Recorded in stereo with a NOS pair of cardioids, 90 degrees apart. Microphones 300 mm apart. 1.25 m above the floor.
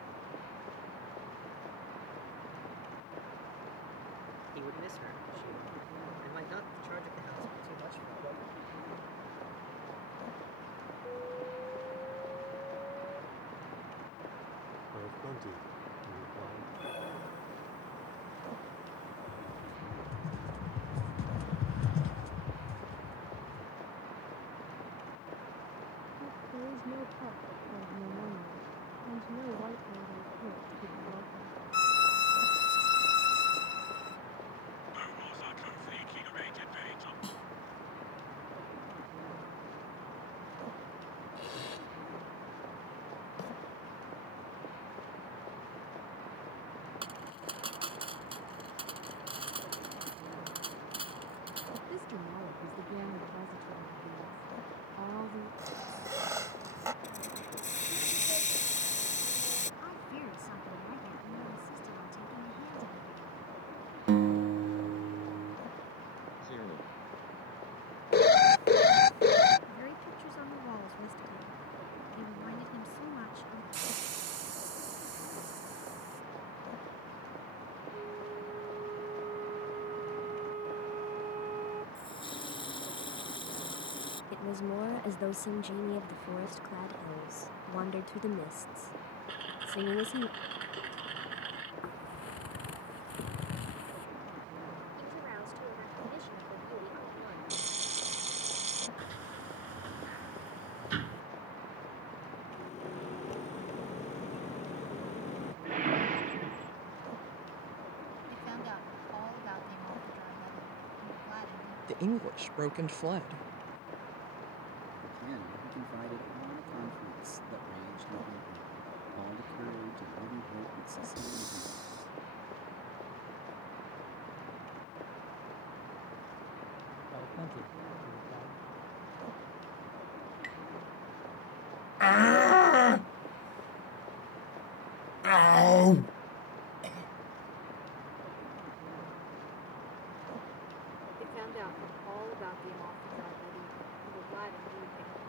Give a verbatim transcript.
He would miss her. She and might not charge at the house too much for her. I have plenty, he replied. There is no pot that has no money, and no white lady here to be welcome. Mister Malik was the grand repository of these. All the... I feared something like it when I insisted on taking a hand in it. Zero. The very pictures on the walls rested him. They reminded him so much of... It was more as though some genie of the forest-clad hills wandered through the mists, singing as he... He was aroused to a recognition of the beauty of the one. They found out all about the Amalfi Dry Heaven and were glad indeed. The English broke and fled. Again, he confided all the conflicts that raged in England, all the courage and living hope that Sicily was in. Well, plenty, he replied. Ow! They found out all about the Amalfi Dry Heaven and were glad indeed they had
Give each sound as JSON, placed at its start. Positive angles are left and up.
{"t": 4.5, "sound": "a man speaking", "azimuth_deg": -55}
{"t": 11.1, "sound": "an alarm", "azimuth_deg": 10}
{"t": 14.9, "sound": "a man speaking", "azimuth_deg": -15}
{"t": 16.7, "sound": "breathing", "azimuth_deg": 25}
{"t": 19.3, "sound": "a rattle", "azimuth_deg": 50}
{"t": 26.2, "sound": "a woman speaking", "azimuth_deg": -20}
{"t": 31.7, "sound": "a violin", "azimuth_deg": 40}
{"t": 34.9, "sound": "whispering", "azimuth_deg": 45}
{"t": 37.2, "sound": "a snare drum", "azimuth_deg": 20}
{"t": 41.4, "sound": "a zipper", "azimuth_deg": 55}
{"t": 43.4, "sound": "a bird", "azimuth_deg": 50}
{"t": 47.0, "sound": "a dropped coin", "azimuth_deg": -20}
{"t": 51.9, "sound": "a woman speaking", "azimuth_deg": -55}
{"t": 55.6, "sound": "a squeak", "azimuth_deg": -10}
{"t": 57.0, "sound": "a hiss", "azimuth_deg": 25}
{"t": 59.8, "sound": "a woman speaking", "azimuth_deg": 70}
{"t": 64.1, "sound": "a guitar", "azimuth_deg": -40}
{"t": 66.4, "sound": "a man speaking", "azimuth_deg": 40}
{"t": 68.1, "sound": "an alarm", "azimuth_deg": 35}
{"t": 69.7, "sound": "a woman speaking", "azimuth_deg": 50}
{"t": 73.7, "sound": "a hiss", "azimuth_deg": -60}
{"t": 77.9, "sound": "a flute", "azimuth_deg": -25}
{"t": 82.0, "sound": "a running tap", "azimuth_deg": 15}
{"t": 84.3, "sound": "a woman speaking", "azimuth_deg": 65}
{"t": 89.3, "sound": "typing on a keyboard", "azimuth_deg": -50}
{"t": 91.8, "sound": "footsteps", "azimuth_deg": 55}
{"t": 95.0, "sound": "a woman speaking", "azimuth_deg": -55}
{"t": 97.5, "sound": "frying", "azimuth_deg": -20}
{"t": 99.0, "sound": "a sliding door", "azimuth_deg": -50}
{"t": 102.5, "sound": "a microwave", "azimuth_deg": 25}
{"t": 105.7, "sound": "a whoosh", "azimuth_deg": -25}
{"t": 108.3, "sound": "a woman speaking", "azimuth_deg": -70}
{"t": 111.9, "sound": "a woman speaking", "azimuth_deg": -35}
{"t": 114.9, "sound": "a man speaking", "azimuth_deg": -45}
{"t": 121.2, "sound": "breathing", "azimuth_deg": -15}
{"t": 127.1, "sound": "a man speaking", "azimuth_deg": 20}
{"t": 130.4, "sound": "tapping", "azimuth_deg": -5}
{"t": 132.0, "sound": "a shout", "azimuth_deg": 40}
{"t": 136.8, "sound": "a cough", "azimuth_deg": -25}
{"t": 141.2, "sound": "a woman speaking", "azimuth_deg": -5}